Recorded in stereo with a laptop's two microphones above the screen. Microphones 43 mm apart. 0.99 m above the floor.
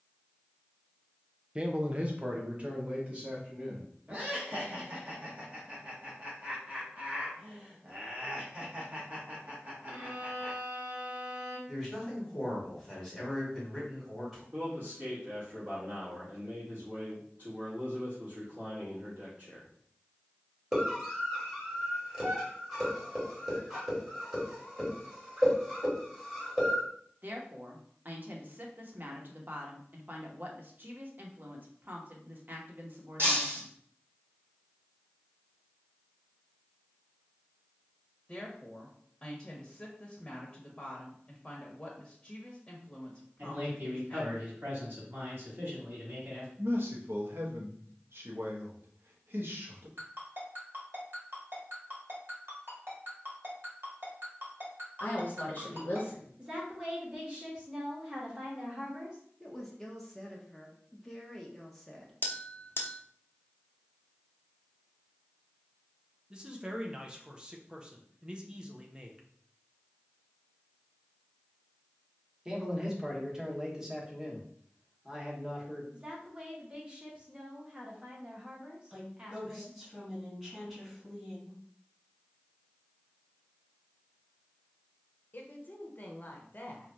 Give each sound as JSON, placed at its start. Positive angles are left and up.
{"t": 1.6, "sound": "a man speaking", "side_deg": -25, "distance_m": 0.5}
{"t": 4.1, "sound": "laughter", "side_deg": -30, "distance_m": 1.3}
{"t": 9.9, "sound": "a violin", "side_deg": -50, "distance_m": 1.7}
{"t": 11.7, "sound": "a man speaking", "side_deg": -5, "distance_m": 1.7}
{"t": 14.5, "sound": "a man speaking", "side_deg": -45, "distance_m": 1.4}
{"t": 20.7, "sound": "a scream", "side_deg": -15, "distance_m": 1.5}
{"t": 27.2, "sound": "a woman speaking", "side_deg": -45, "distance_m": 0.9}
{"t": 33.2, "sound": "breaking glass", "side_deg": -65, "distance_m": 1.7}
{"t": 38.3, "sound": "a woman speaking", "side_deg": 20, "distance_m": 1.0}
{"t": 43.4, "sound": "a man speaking", "side_deg": -50, "distance_m": 1.8}
{"t": 46.6, "sound": "a man speaking", "side_deg": -65, "distance_m": 0.9}
{"t": 50.0, "sound": "a ringtone", "side_deg": -65, "distance_m": 1.6}
{"t": 55.0, "sound": "a woman speaking", "side_deg": 45, "distance_m": 0.9}
{"t": 56.4, "sound": "a woman speaking", "side_deg": -20, "distance_m": 1.3}
{"t": 59.4, "sound": "a woman speaking", "side_deg": 5, "distance_m": 0.8}
{"t": 62.2, "sound": "a bell", "side_deg": 60, "distance_m": 0.6}
{"t": 66.3, "sound": "a man speaking", "side_deg": -20, "distance_m": 0.6}
{"t": 72.5, "sound": "a man speaking", "side_deg": -15, "distance_m": 1.2}
{"t": 75.9, "sound": "a woman speaking", "side_deg": -25, "distance_m": 0.8}
{"t": 78.9, "sound": "a woman speaking", "side_deg": -10, "distance_m": 1.9}
{"t": 85.3, "sound": "a woman speaking", "side_deg": 45, "distance_m": 0.7}